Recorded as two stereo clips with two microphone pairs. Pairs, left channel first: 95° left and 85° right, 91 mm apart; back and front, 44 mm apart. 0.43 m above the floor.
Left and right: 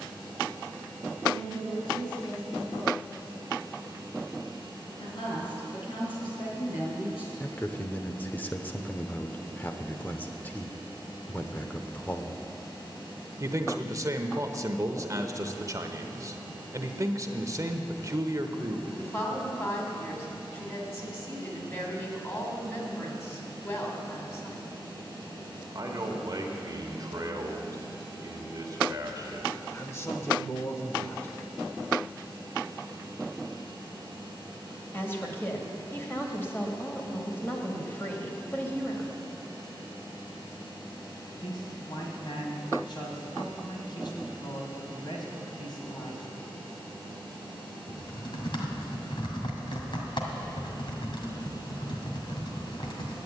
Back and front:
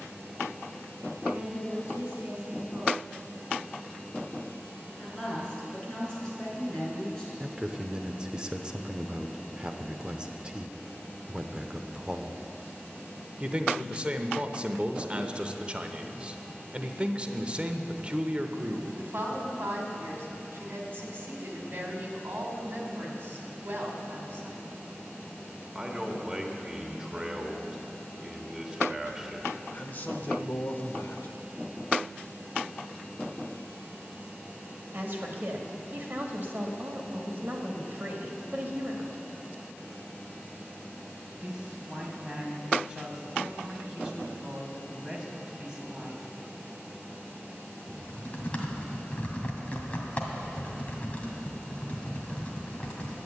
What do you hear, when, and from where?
1.3 s a woman speaking: 60° left, 4.5 m
5.0 s a woman speaking: 105° left, 5.5 m
7.4 s a man speaking: 45° left, 0.9 m
13.4 s a man speaking: 50° right, 0.9 m
18.9 s a woman speaking: 40° left, 3 m
25.8 s a man speaking: 80° right, 1.7 m
29.7 s a man speaking: 140° left, 1.1 m
34.9 s a woman speaking: 35° left, 1.9 m
41.4 s a man speaking: 70° left, 3 m
47.9 s typing on a keyboard: 120° left, 2 m